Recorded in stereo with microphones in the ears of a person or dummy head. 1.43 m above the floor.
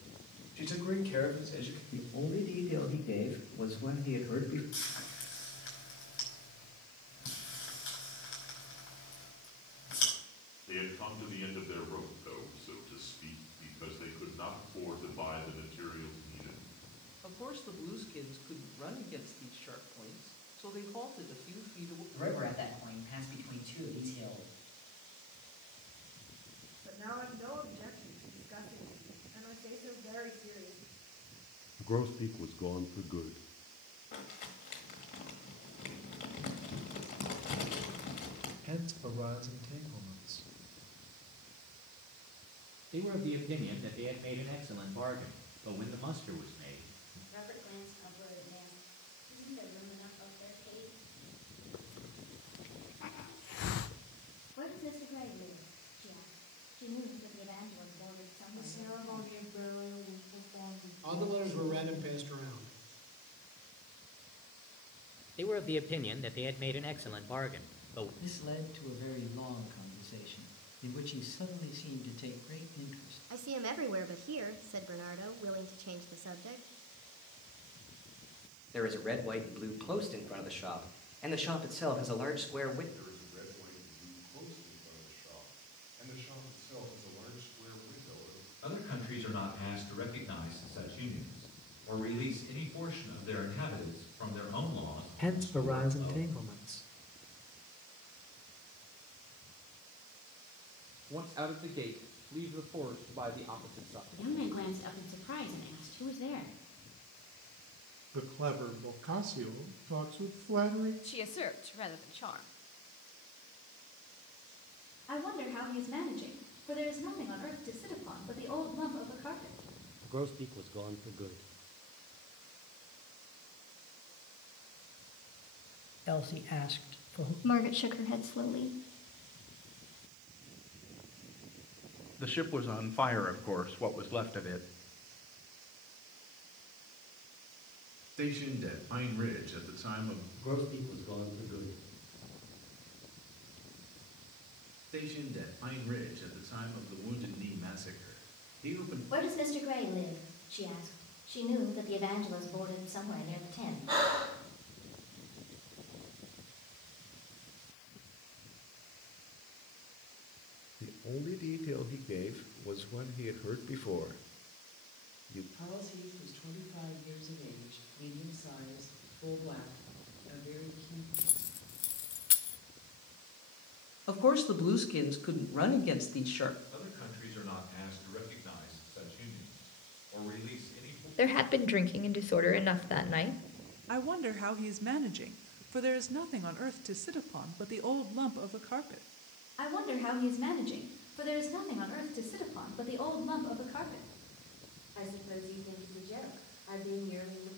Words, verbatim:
She took great care of his education. The only detail he gave was when he had heard before. They had come to the end of their rope, though, so to speak, because they could not afford to buy the materials needed. Of course, the Blueskins couldn't run against these sharp points, so they halted a few feet away. The river at that point passed between two of these hills. But now I have no objection to discussing it, and I say so very seriously. Grosbeak was gone for good. Hence arose entanglements. They were of the opinion that they had made an excellent bargain, but when the muster was made, Robert glanced upward at Nan. Isn't there room enough up there, Kate? What is this agreement? She asked. She knew that the evangelist ordered somewhere. The ceremony of burial was performed. All the letters were read and passed around. They were of the opinion that they had made an excellent bargain, but this led to a very long conversation, in which he suddenly seemed to take great interest. I see him everywhere but here, said Bernardo, willing to change the subject. There is a red, white, and blue post in front of the shop, and the shop itself has a large square window. There is a red, white, and blue post in front of the shop, and the shop itself has a large square window. Other countries are not asked to recognize such unions, or release any portion of their inhabitants from their own laws. Hence arise entanglements. Once out of the gate, leave the forest by the opposite side. The young man glanced up in surprise and asked, who was there? The clever Boccaccio talks with flattery. She asserts rather than charm. I wonder how he is managing, for there is nothing on earth to sit upon but the old lump of a carpet. Grosbeak was gone for good. Elsie asked for whom? Margaret shook her head slowly. The ship was on fire, of course, what was left of it. Stationed at Pine Ridge at the time of... Grosbeak was gone for good. Stationed at Pine Ridge at the time of the Wounded Knee Massacre. He opened... Where does Mister Gray live? She asked. She knew that the evangelist boarded somewhere near the tent. The only detail he gave was one he had heard before. You... Paul's Heath was twenty-five years of age, medium-sized, full black, and very keen. Of course, the Blueskins couldn't run against these sharp. Other countries are not asked to recognize such unions or release any. There had been drinking and disorder enough that night. I wonder how he is managing, for there is nothing on earth to sit upon but the old lump of a carpet. I wonder how he is managing, for there is nothing on earth to sit upon but the old lump of a carpet. I suppose you think it's a joke. I've been here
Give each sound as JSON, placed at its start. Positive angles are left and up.
{"t": 0.6, "sound": "a man speaking", "side_deg": 50, "distance_m": 5.5}
{"t": 1.9, "sound": "a man speaking", "side_deg": 50, "distance_m": 2.5}
{"t": 4.7, "sound": "frying", "side_deg": 70, "distance_m": 5.0}
{"t": 10.7, "sound": "a man speaking", "side_deg": 20, "distance_m": 3.0}
{"t": 17.2, "sound": "a woman speaking", "side_deg": 5, "distance_m": 2.0}
{"t": 22.1, "sound": "a man speaking", "side_deg": 40, "distance_m": 7.0}
{"t": 26.9, "sound": "a woman speaking", "side_deg": -25, "distance_m": 2.5}
{"t": 31.8, "sound": "a man speaking", "side_deg": 25, "distance_m": 0.6}
{"t": 34.1, "sound": "crumpling", "side_deg": 40, "distance_m": 1.5}
{"t": 38.6, "sound": "a man speaking", "side_deg": -40, "distance_m": 1.3}
{"t": 42.9, "sound": "a man speaking", "side_deg": -65, "distance_m": 1.3}
{"t": 47.3, "sound": "a woman speaking", "side_deg": 60, "distance_m": 6.0}
{"t": 51.7, "sound": "a hiss", "side_deg": 55, "distance_m": 0.5}
{"t": 54.6, "sound": "a woman speaking", "side_deg": 60, "distance_m": 3.0}
{"t": 58.5, "sound": "a woman speaking", "side_deg": 65, "distance_m": 4.5}
{"t": 61.0, "sound": "a man speaking", "side_deg": -70, "distance_m": 2.5}
{"t": 65.4, "sound": "a man speaking", "side_deg": 10, "distance_m": 0.8}
{"t": 68.2, "sound": "a man speaking", "side_deg": 80, "distance_m": 2.0}
{"t": 73.3, "sound": "a woman speaking", "side_deg": -80, "distance_m": 0.8}
{"t": 78.7, "sound": "a man speaking", "side_deg": 0, "distance_m": 2.0}
{"t": 82.9, "sound": "a man speaking", "side_deg": -25, "distance_m": 4.5}
{"t": 88.6, "sound": "a man speaking", "side_deg": 65, "distance_m": 6.0}
{"t": 95.2, "sound": "a man speaking", "side_deg": 0, "distance_m": 0.8}
{"t": 101.1, "sound": "a man speaking", "side_deg": -25, "distance_m": 0.9}
{"t": 104.1, "sound": "a woman speaking", "side_deg": 70, "distance_m": 1.8}
{"t": 108.1, "sound": "a man speaking", "side_deg": -75, "distance_m": 1.0}
{"t": 111.0, "sound": "a woman speaking", "side_deg": 30, "distance_m": 0.8}
{"t": 115.1, "sound": "a woman speaking", "side_deg": 10, "distance_m": 3.0}
{"t": 120.0, "sound": "a man speaking", "side_deg": -30, "distance_m": 0.6}
{"t": 126.1, "sound": "a man speaking", "side_deg": 55, "distance_m": 1.2}
{"t": 127.4, "sound": "a woman speaking", "side_deg": 75, "distance_m": 1.2}
{"t": 132.2, "sound": "a man speaking", "side_deg": 5, "distance_m": 1.0}
{"t": 138.2, "sound": "a man speaking", "side_deg": -60, "distance_m": 2.5}
{"t": 140.4, "sound": "a man speaking", "side_deg": 35, "distance_m": 5.0}
{"t": 144.9, "sound": "a man speaking", "side_deg": -60, "distance_m": 2.5}
{"t": 149.1, "sound": "a woman speaking", "side_deg": 35, "distance_m": 4.5}
{"t": 153.9, "sound": "breathing", "side_deg": -25, "distance_m": 3.5}
{"t": 160.8, "sound": "a man speaking", "side_deg": 40, "distance_m": 0.9}
{"t": 165.5, "sound": "a woman speaking", "side_deg": 40, "distance_m": 6.0}
{"t": 171.1, "sound": "keys jangling", "side_deg": 40, "distance_m": 0.5}
{"t": 174.1, "sound": "a woman speaking", "side_deg": 75, "distance_m": 1.4}
{"t": 176.7, "sound": "a man speaking", "side_deg": 50, "distance_m": 5.5}
{"t": 181.2, "sound": "a woman speaking", "side_deg": 45, "distance_m": 1.0}
{"t": 183.9, "sound": "a woman speaking", "side_deg": -55, "distance_m": 0.6}
{"t": 189.6, "sound": "a woman speaking", "side_deg": 30, "distance_m": 2.5}
{"t": 194.9, "sound": "a woman speaking", "side_deg": 55, "distance_m": 5.5}